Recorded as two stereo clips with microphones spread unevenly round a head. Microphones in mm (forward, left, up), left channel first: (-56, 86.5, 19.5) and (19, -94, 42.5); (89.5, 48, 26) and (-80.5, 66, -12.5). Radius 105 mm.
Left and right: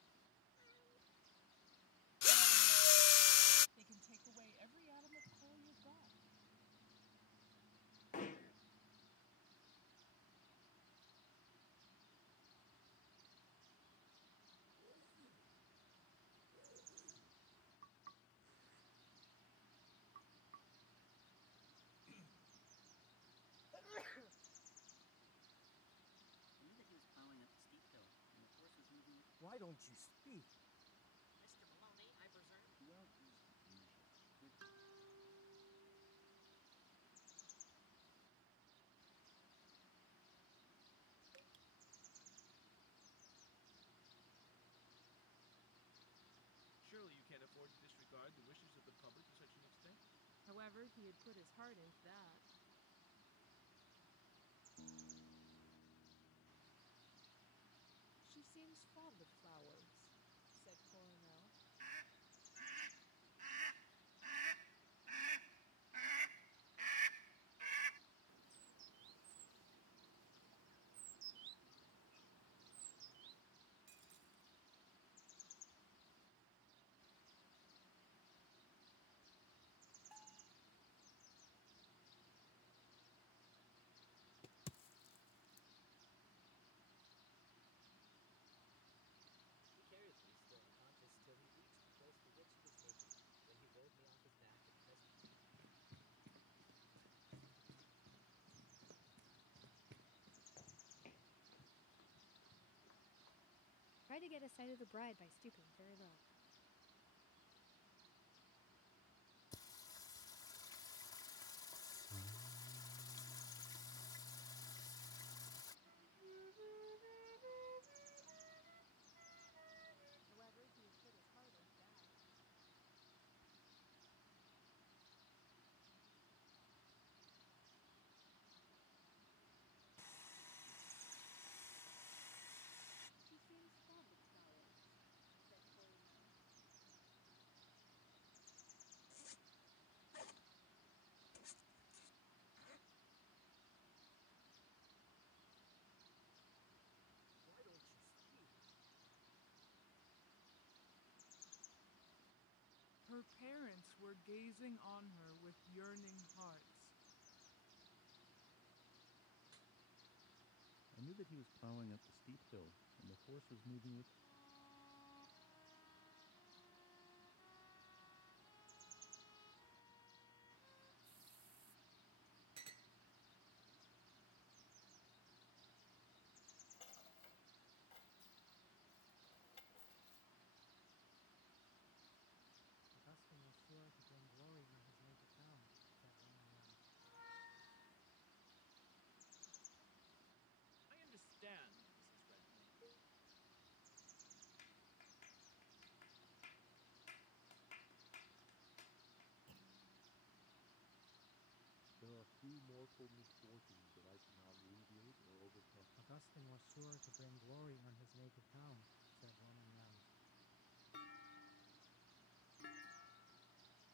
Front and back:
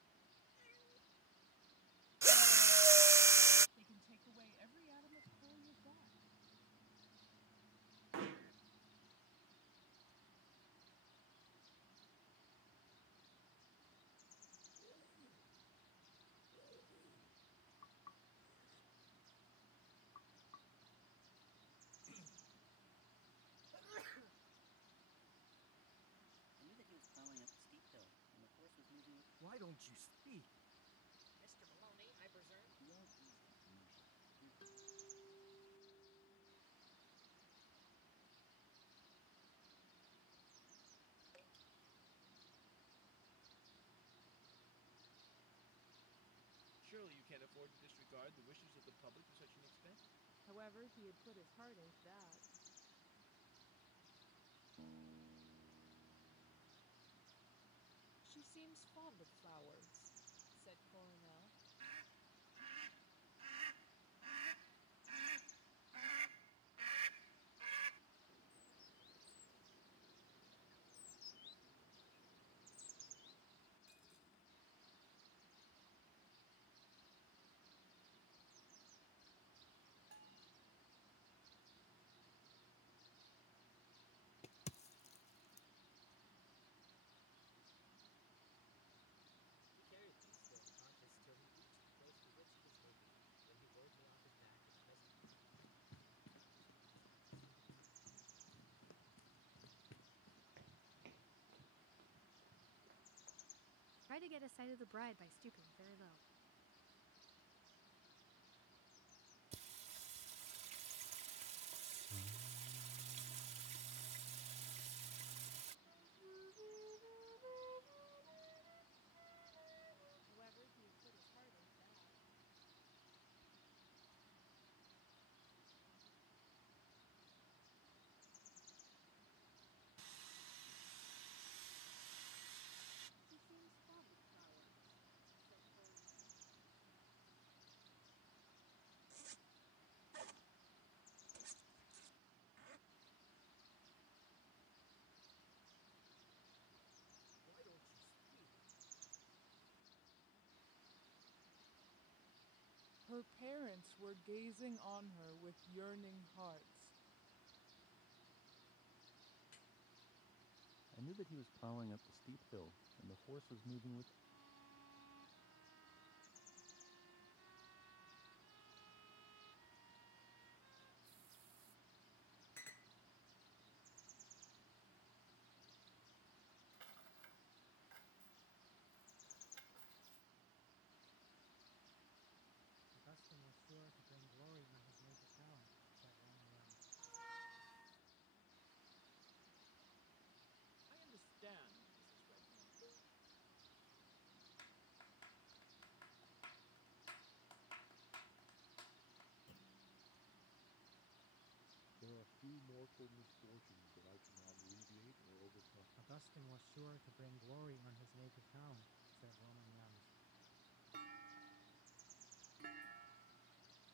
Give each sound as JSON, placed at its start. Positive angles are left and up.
{"t": 0.6, "sound": "a cat meowing", "azimuth_deg": 40}
{"t": 2.2, "sound": "a drill", "azimuth_deg": 95}
{"t": 3.8, "sound": "a woman speaking", "azimuth_deg": -125}
{"t": 5.1, "sound": "a microwave", "azimuth_deg": -110}
{"t": 8.1, "sound": "hammering", "azimuth_deg": 165}
{"t": 14.8, "sound": "a zipper", "azimuth_deg": -35}
{"t": 17.8, "sound": "knocking", "azimuth_deg": -40}
{"t": 22.1, "sound": "throat clearing", "azimuth_deg": 55}
{"t": 23.7, "sound": "a sneeze", "azimuth_deg": -160}
{"t": 26.6, "sound": "a man speaking", "azimuth_deg": 135}
{"t": 29.4, "sound": "a man speaking", "azimuth_deg": -170}
{"t": 31.4, "sound": "a man speaking", "azimuth_deg": 135}
{"t": 32.8, "sound": "a man speaking", "azimuth_deg": 20}
{"t": 34.6, "sound": "a guitar", "azimuth_deg": -75}
{"t": 41.3, "sound": "dripping", "azimuth_deg": -90}
{"t": 46.8, "sound": "a man speaking", "azimuth_deg": 140}
{"t": 50.5, "sound": "a woman speaking", "azimuth_deg": -100}
{"t": 54.8, "sound": "a guitar", "azimuth_deg": 140}
{"t": 58.2, "sound": "a woman speaking", "azimuth_deg": 50}
{"t": 61.8, "sound": "a scream", "azimuth_deg": -120}
{"t": 68.3, "sound": "a bird", "azimuth_deg": -55}
{"t": 73.9, "sound": "breaking glass", "azimuth_deg": -100}
{"t": 80.1, "sound": "a bell", "azimuth_deg": -145}
{"t": 84.4, "sound": "a crack", "azimuth_deg": 50}
{"t": 89.8, "sound": "a man speaking", "azimuth_deg": -20}
{"t": 95.2, "sound": "running footsteps", "azimuth_deg": -25}
{"t": 100.6, "sound": "footsteps", "azimuth_deg": 180}
{"t": 104.1, "sound": "a woman speaking", "azimuth_deg": 170}
{"t": 109.5, "sound": "singing", "azimuth_deg": 175}
{"t": 115.8, "sound": "a flute", "azimuth_deg": -115}
{"t": 120.3, "sound": "a woman speaking", "azimuth_deg": 35}
{"t": 123.4, "sound": "whispering", "azimuth_deg": -25}
{"t": 130.0, "sound": "sawing", "azimuth_deg": -165}
{"t": 133.2, "sound": "a woman speaking", "azimuth_deg": 155}
{"t": 139.1, "sound": "a zipper", "azimuth_deg": 150}
{"t": 141.8, "sound": "whispering", "azimuth_deg": 30}
{"t": 147.4, "sound": "a man speaking", "azimuth_deg": -35}
{"t": 153.1, "sound": "a woman speaking", "azimuth_deg": 105}
{"t": 159.4, "sound": "dripping", "azimuth_deg": -5}
{"t": 160.9, "sound": "a man speaking", "azimuth_deg": 65}
{"t": 164.2, "sound": "a violin", "azimuth_deg": -175}
{"t": 171.0, "sound": "a hiss", "azimuth_deg": -130}
{"t": 172.6, "sound": "a clink", "azimuth_deg": -50}
{"t": 176.7, "sound": "a rattle", "azimuth_deg": 175}
{"t": 182.9, "sound": "a man speaking", "azimuth_deg": 150}
{"t": 187.0, "sound": "a squeak", "azimuth_deg": 75}
{"t": 190.9, "sound": "a woman speaking", "azimuth_deg": -115}
{"t": 192.8, "sound": "a cowbell", "azimuth_deg": 30}
{"t": 194.6, "sound": "a clap", "azimuth_deg": 55}
{"t": 199.5, "sound": "a clunk", "azimuth_deg": -40}
{"t": 202.0, "sound": "a man speaking", "azimuth_deg": 35}
{"t": 206.0, "sound": "a man speaking", "azimuth_deg": 150}
{"t": 210.9, "sound": "a clunk", "azimuth_deg": 140}